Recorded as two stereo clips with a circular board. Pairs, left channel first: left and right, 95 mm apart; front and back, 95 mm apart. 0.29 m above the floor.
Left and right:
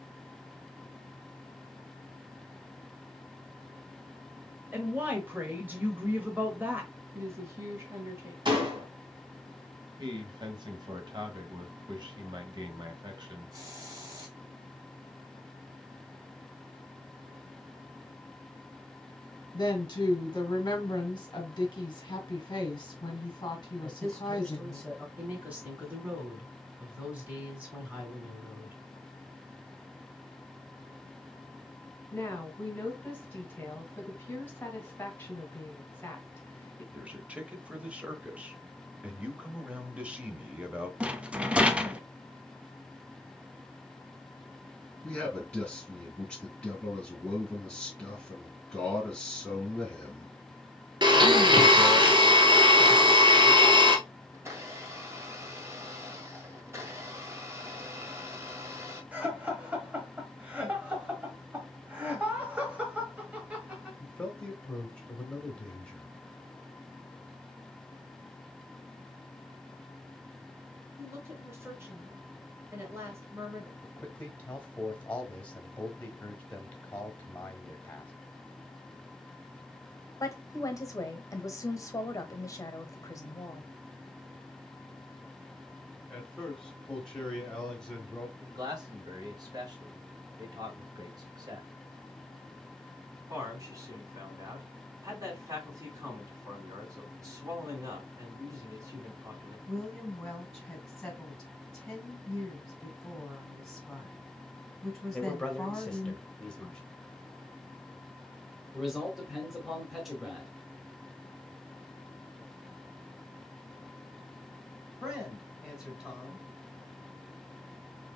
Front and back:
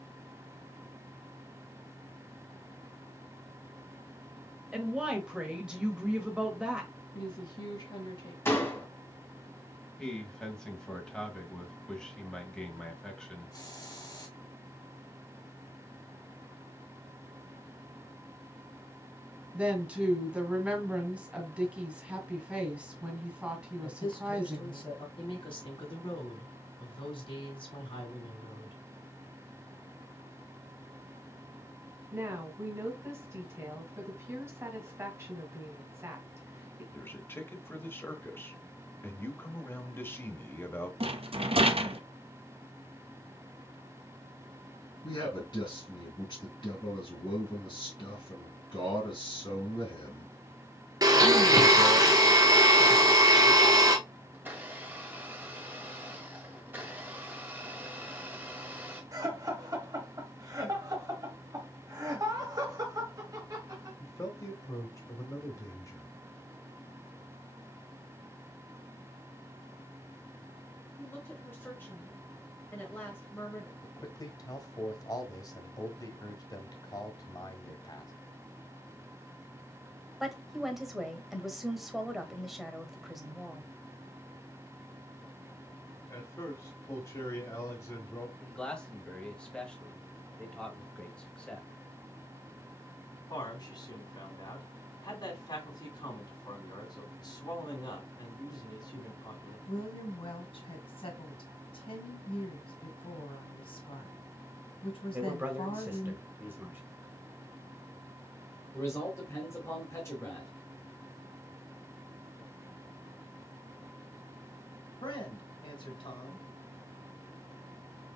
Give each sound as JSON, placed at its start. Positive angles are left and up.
{"t": 4.7, "sound": "a woman speaking", "azimuth_deg": -115, "distance_m": 1.0}
{"t": 7.1, "sound": "a woman speaking", "azimuth_deg": -30, "distance_m": 1.9}
{"t": 8.4, "sound": "a door slam", "azimuth_deg": -60, "distance_m": 1.7}
{"t": 10.0, "sound": "a man speaking", "azimuth_deg": -80, "distance_m": 1.3}
{"t": 13.5, "sound": "a hiss", "azimuth_deg": -40, "distance_m": 3.0}
{"t": 19.5, "sound": "a woman speaking", "azimuth_deg": 120, "distance_m": 1.2}
{"t": 23.8, "sound": "a man speaking", "azimuth_deg": 5, "distance_m": 2.5}
{"t": 25.2, "sound": "a woman speaking", "azimuth_deg": -15, "distance_m": 2.5}
{"t": 32.1, "sound": "a woman speaking", "azimuth_deg": 145, "distance_m": 1.8}
{"t": 36.9, "sound": "a man speaking", "azimuth_deg": -30, "distance_m": 0.9}
{"t": 41.0, "sound": "a rattle", "azimuth_deg": -165, "distance_m": 0.6}
{"t": 45.0, "sound": "a man speaking", "azimuth_deg": 15, "distance_m": 2.0}
{"t": 51.0, "sound": "a blender", "azimuth_deg": -130, "distance_m": 0.9}
{"t": 54.3, "sound": "a blender", "azimuth_deg": -125, "distance_m": 1.2}
{"t": 59.1, "sound": "laughter", "azimuth_deg": -155, "distance_m": 1.3}
{"t": 64.0, "sound": "a man speaking", "azimuth_deg": 15, "distance_m": 1.1}
{"t": 71.0, "sound": "a woman speaking", "azimuth_deg": -50, "distance_m": 1.3}
{"t": 73.8, "sound": "a man speaking", "azimuth_deg": 20, "distance_m": 1.4}
{"t": 80.2, "sound": "a woman speaking", "azimuth_deg": 95, "distance_m": 1.0}
{"t": 86.1, "sound": "a man speaking", "azimuth_deg": 10, "distance_m": 1.0}
{"t": 88.4, "sound": "a man speaking", "azimuth_deg": -75, "distance_m": 1.5}
{"t": 93.3, "sound": "a man speaking", "azimuth_deg": -40, "distance_m": 2.5}
{"t": 99.7, "sound": "a woman speaking", "azimuth_deg": 5, "distance_m": 2.5}
{"t": 105.1, "sound": "a man speaking", "azimuth_deg": 160, "distance_m": 1.4}
{"t": 108.7, "sound": "a man speaking", "azimuth_deg": -5, "distance_m": 1.5}
{"t": 115.0, "sound": "a man speaking", "azimuth_deg": -10, "distance_m": 2.5}